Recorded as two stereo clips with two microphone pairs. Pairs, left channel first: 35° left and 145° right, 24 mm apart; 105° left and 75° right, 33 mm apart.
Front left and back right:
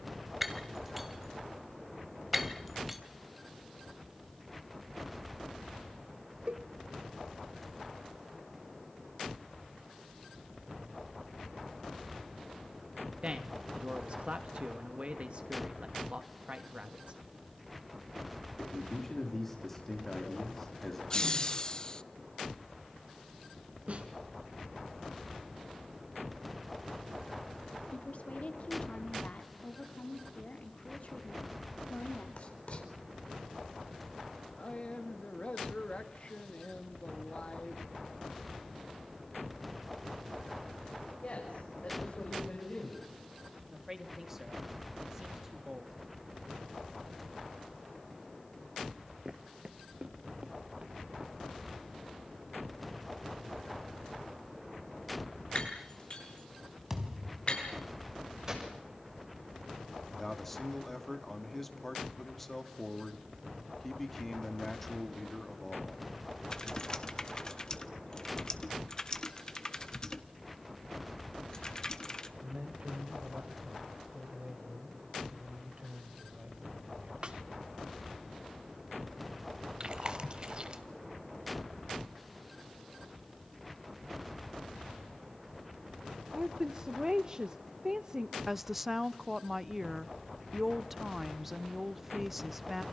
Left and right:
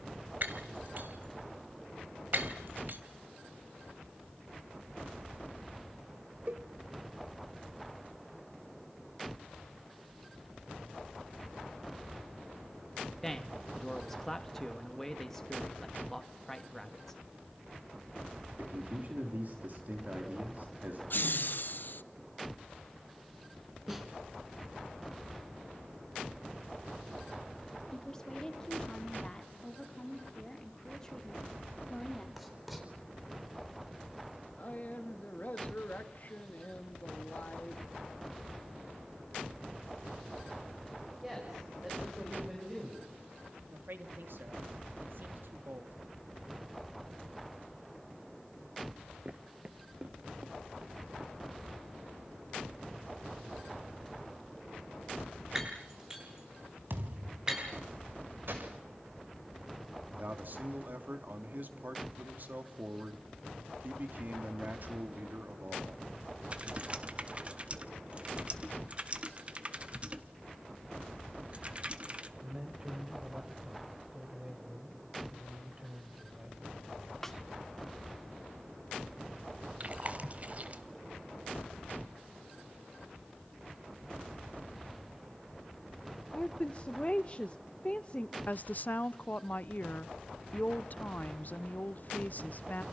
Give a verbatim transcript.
Bang! The door was clapped to, and away they scurried like a flock of frightened rabbits. The confusion of these distinct ideas has... He persuaded King Charming that, overcome with fear and cruel treatment, Maria... I am the resurrection and the life. Yes, that's just what you're going to do. I'm afraid to think so. It seems too bold. Without a single effort on his part to put himself forward, he became the natural leader of all. The men turned to the left side, still to their room, and the women turned to the right to theirs. I've been so anxious, fancying, as the sound caught my ear, the old times and the old faces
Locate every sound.
0.4 s breaking glass: 65° right, 2.5 m
6.5 s a cowbell: 115° right, 1.0 m
13.2 s a man speaking: 175° right, 1.5 m
18.6 s a man speaking: 40° right, 3.5 m
21.1 s laughter: 85° left, 0.9 m
23.9 s a snare drum: 155° right, 4.5 m
27.9 s a woman speaking: 30° left, 2.5 m
32.4 s writing: 10° left, 4.5 m
34.6 s a man speaking: 65° left, 2.5 m
41.2 s a man speaking: 5° left, 6 m
43.7 s a man speaking: 75° right, 2.5 m
49.2 s footsteps: 100° right, 1.7 m; by 51.3 s 125° right, 3 m
55.5 s breaking glass: 5° right, 8.5 m
56.9 s a thud: 70° right, 4 m
58.5 s a gunshot: 80° right, 6.5 m
60.1 s a man speaking: 45° right, 2.5 m
66.5 s typing on a keyboard: 25° right, 1.5 m
72.4 s a man speaking: 135° right, 6 m
77.2 s a snare drum: 175° right, 1.5 m
79.8 s chewing: 110° right, 1.9 m
86.3 s a woman speaking: 160° left, 1.0 m
88.5 s a woman speaking: 135° left, 0.7 m